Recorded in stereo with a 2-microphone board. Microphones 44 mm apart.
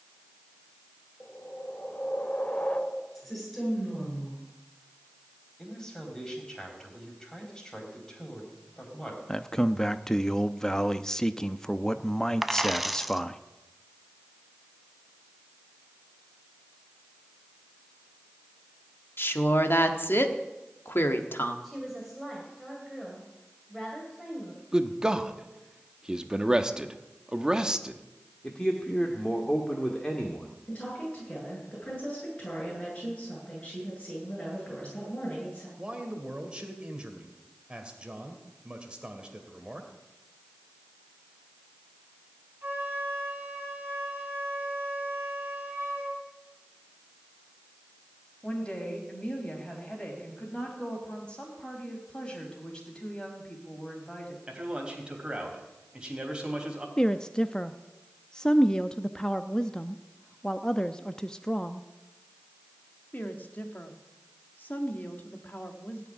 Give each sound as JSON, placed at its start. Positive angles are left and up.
{"t": 1.2, "sound": "a whoosh", "side_deg": 30, "distance_m": 0.9}
{"t": 3.1, "sound": "a woman speaking", "side_deg": 10, "distance_m": 8.0}
{"t": 5.6, "sound": "a man speaking", "side_deg": 15, "distance_m": 4.0}
{"t": 9.3, "sound": "a man speaking", "side_deg": 10, "distance_m": 0.5}
{"t": 12.4, "sound": "a dropped coin", "side_deg": 0, "distance_m": 0.6}
{"t": 19.2, "sound": "a woman speaking", "side_deg": 55, "distance_m": 1.3}
{"t": 21.6, "sound": "a woman speaking", "side_deg": 5, "distance_m": 3.0}
{"t": 24.7, "sound": "a man speaking", "side_deg": -15, "distance_m": 1.0}
{"t": 28.4, "sound": "a man speaking", "side_deg": 20, "distance_m": 1.3}
{"t": 30.7, "sound": "a woman speaking", "side_deg": 30, "distance_m": 8.5}
{"t": 35.8, "sound": "a man speaking", "side_deg": -25, "distance_m": 2.5}
{"t": 42.6, "sound": "a flute", "side_deg": -50, "distance_m": 3.0}
{"t": 48.4, "sound": "a woman speaking", "side_deg": 20, "distance_m": 4.0}
{"t": 54.5, "sound": "a man speaking", "side_deg": -20, "distance_m": 3.5}
{"t": 57.0, "sound": "a woman speaking", "side_deg": 15, "distance_m": 0.5}
{"t": 63.1, "sound": "a woman speaking", "side_deg": 40, "distance_m": 1.6}